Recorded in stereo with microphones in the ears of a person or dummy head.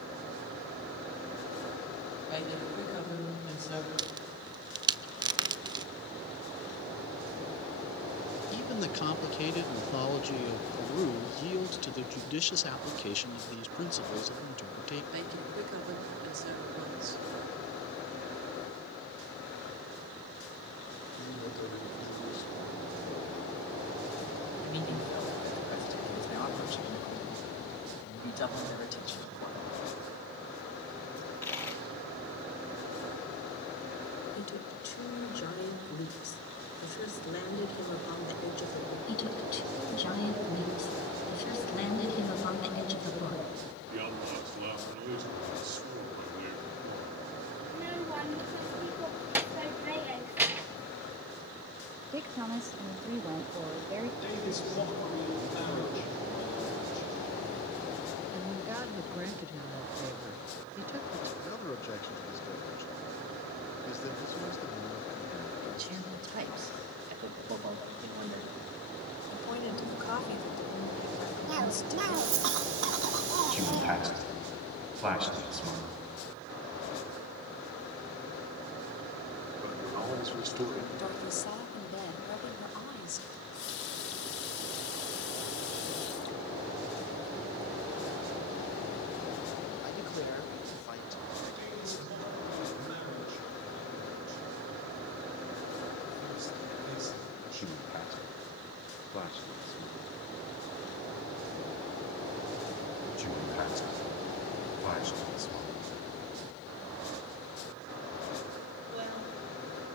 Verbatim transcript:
Recover and sober. Even the complicated mythology of Peru yields to the judicious application of these principles of interpretation. Make it recover and sober once. The meaning felt that the president is now approaching the queen. Redouble their attention. He took two giant leaps. The first landed him upon the edge of the board. He took two giant leaps. The first landed him upon the edge of the board. The unlocked laughed and used it and swore by their No one can speak up so great. Dick Thomas and the three went forward very David's mockery of marriage. And when God had granted him that favor, he took another objection to this declaration. Is that this was the one of chanting types at the football they wondered. I pointed to the coffee that the room picked up. No, no. She went past, flashed with a smile. But when all is restored, Dorothy sat up in bed, rubbing her eyes. I declare to fight. She went past her, flashed with a smile. She went past her, flashed with a smile.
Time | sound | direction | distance
2.3 | a woman speaking | 25° left (ahead or behind) | 9 m
4.0 | a crack | 20° right (ahead or behind) | 0.6 m
8.5 | a man speaking | 35° left (ahead or behind) | 0.6 m
15.1 | a woman speaking | 70° right (ahead or behind) | 1.5 m
21.1 | a man speaking | 75° left (ahead or behind) | 4 m
24.6 | a man speaking | 65° left (ahead or behind) | 6.5 m
31.2 | a dropped coin | 10° left (ahead or behind) | 1.4 m
34.4 | a woman speaking | 60° left (ahead or behind) | 3 m
39.1 | a woman speaking | 55° left (ahead or behind) | 10 m
43.9 | a man speaking | 50° right (ahead or behind) | 3 m
47.6 | a child speaking | 10° right (ahead or behind) | 1.2 m
52.1 | a woman speaking | 15° right (ahead or behind) | 0.5 m
54.2 | a man speaking | 50° left (ahead or behind) | 9.5 m
58.3 | a woman speaking | 10° right (ahead or behind) | 1.0 m
61.4 | a man speaking | 15° left (ahead or behind) | 0.7 m
65.6 | a man speaking | 50° right (ahead or behind) | 2 m
69.3 | a woman speaking | 85° left | 3.5 m
71.5 | a cough | 65° right (ahead or behind) | 0.8 m
73.5 | a man speaking | 5° right (ahead or behind) | 7 m
79.6 | a man speaking | 20° right (ahead or behind) | 3.5 m
81.0 | a woman speaking | 80° left | 3 m
83.3 | a running tap | 60° left (ahead or behind) | 1.9 m
89.8 | a man speaking | 65° left (ahead or behind) | 1.1 m
91.5 | a man speaking | 60° right (ahead or behind) | 8.5 m
97.5 | a man speaking | 35° left (ahead or behind) | 1.1 m
103.2 | a man speaking | 90° left | 5 m
108.9 | a woman speaking | 40° right (ahead or behind) | 4.5 m